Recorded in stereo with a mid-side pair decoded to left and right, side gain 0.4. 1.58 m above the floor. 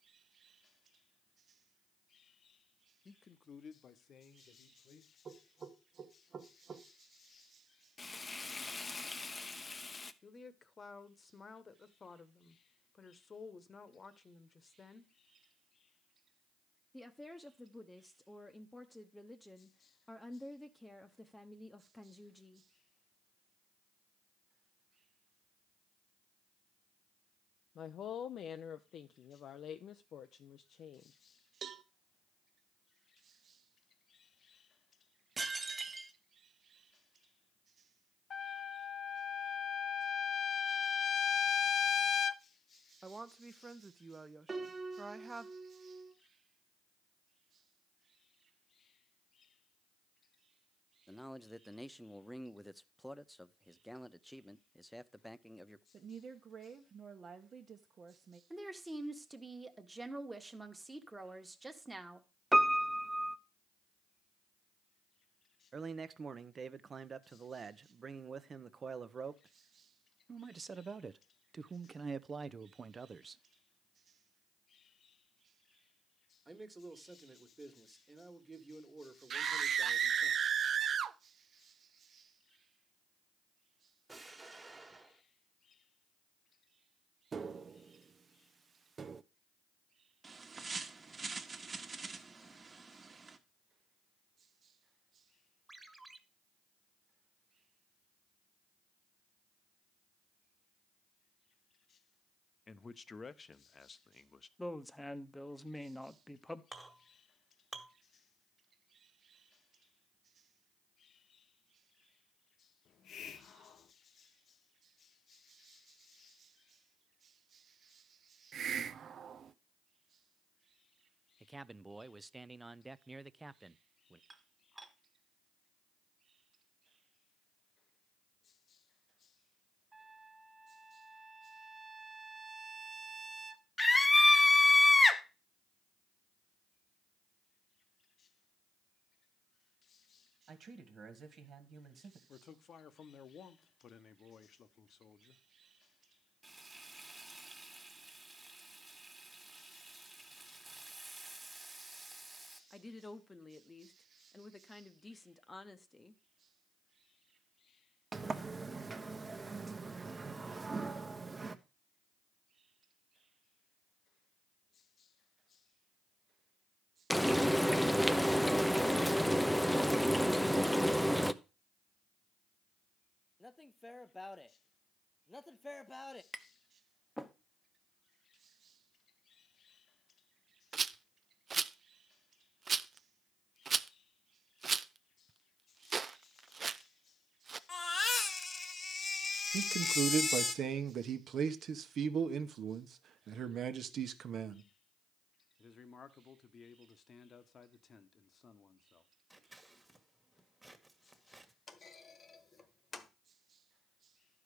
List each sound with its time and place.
3.0 s a man speaking: 35° left, 0.9 m; by 5.2 s 80° left, 1.9 m
5.2 s knocking: 55° right, 1.1 m
8.0 s frying: 30° left, 0.7 m
10.2 s a woman speaking: 40° left, 1.2 m
16.9 s a woman speaking: 10° left, 1.0 m
27.8 s a woman speaking: 70° left, 0.6 m
31.6 s a cowbell: 60° right, 0.7 m
35.4 s dishes clattering: 25° right, 2.0 m
38.3 s a trumpet: 55° left, 1.0 m
43.0 s a woman speaking: 25° right, 1.0 m
44.5 s a piano: 30° right, 1.5 m
51.1 s a man speaking: 5° left, 0.6 m
55.9 s a woman speaking: 50° right, 1.1 m
58.5 s a woman speaking: 15° right, 1.4 m
62.5 s a piano: 5° right, 0.8 m
65.7 s a man speaking: 45° right, 0.9 m
70.3 s a man speaking: 40° right, 0.7 m
76.5 s a man speaking: 20° right, 1.7 m
79.3 s a scream: 60° right, 0.7 m
84.1 s an explosion: 20° right, 1.7 m
87.3 s tapping: 40° right, 0.7 m
90.2 s a bird: 35° right, 1.4 m
95.7 s a ringtone: 20° right, 1.7 m
102.7 s a man speaking: 35° left, 0.8 m
104.6 s a woman speaking: 10° left, 0.9 m
106.7 s a clink: 20° right, 1.8 m
112.8 s a hiss: 65° left, 0.8 m
118.5 s a hiss: 65° right, 0.5 m
121.4 s a man speaking: 20° right, 0.5 m
124.3 s dishes clattering: 15° right, 1.9 m
129.9 s a trumpet: 25° right, 1.8 m
133.8 s a scream: 20° left, 1.2 m
140.5 s a man speaking: 60° right, 1.6 m
142.3 s a man speaking: 60° left, 1.1 m
146.4 s frying: 15° right, 1.9 m
152.7 s a woman speaking: 25° left, 0.9 m
158.1 s a sliding door: 30° right, 1.1 m
167.1 s frying: straight ahead, 0.7 m
173.4 s a man speaking: 15° left, 0.7 m
176.3 s tapping: 5° left, 0.9 m
180.7 s a rattle: 40° right, 0.6 m
187.7 s a baby crying: 35° left, 1.3 m
189.5 s a man speaking: 65° right, 1.1 m
195.6 s a man speaking: 50° left, 1.1 m
199.3 s scissors: 10° right, 1.6 m
201.7 s a clunk: 45° left, 1.3 m